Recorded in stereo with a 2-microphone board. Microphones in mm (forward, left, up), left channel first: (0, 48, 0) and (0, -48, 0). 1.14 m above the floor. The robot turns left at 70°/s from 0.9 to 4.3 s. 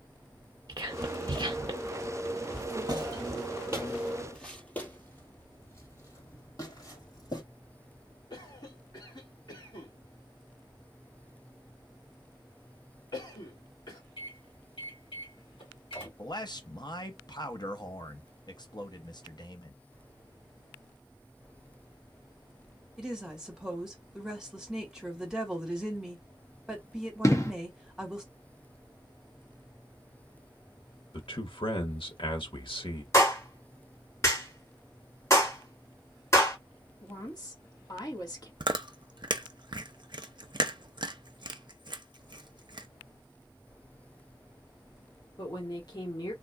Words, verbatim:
Bless my powder horn, exploded Mister Damon. It is, I suppose, the restless nature of the devil that is in me. But be it what it may, I will... The two friends, as we see. Once, I was... But when they came near...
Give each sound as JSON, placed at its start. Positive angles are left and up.
{"t": 0.7, "sound": "whispering", "side_deg": -45, "distance_m": 0.5}
{"t": 2.5, "sound": "footsteps", "side_deg": -25, "distance_m": 1.8}
{"t": 8.3, "sound": "a cough", "side_deg": 55, "distance_m": 2.5}
{"t": 14.2, "sound": "a microwave", "side_deg": 80, "distance_m": 2.5}
{"t": 16.2, "sound": "a man speaking", "side_deg": 50, "distance_m": 0.8}
{"t": 23.0, "sound": "a woman speaking", "side_deg": -5, "distance_m": 1.7}
{"t": 27.2, "sound": "an explosion", "side_deg": 35, "distance_m": 0.7}
{"t": 31.1, "sound": "a man speaking", "side_deg": 75, "distance_m": 1.0}
{"t": 33.1, "sound": "a clap", "side_deg": 35, "distance_m": 2.5}
{"t": 37.0, "sound": "a woman speaking", "side_deg": 45, "distance_m": 2.0}
{"t": 38.6, "sound": "chewing", "side_deg": -55, "distance_m": 0.5}
{"t": 45.4, "sound": "a woman speaking", "side_deg": 50, "distance_m": 1.3}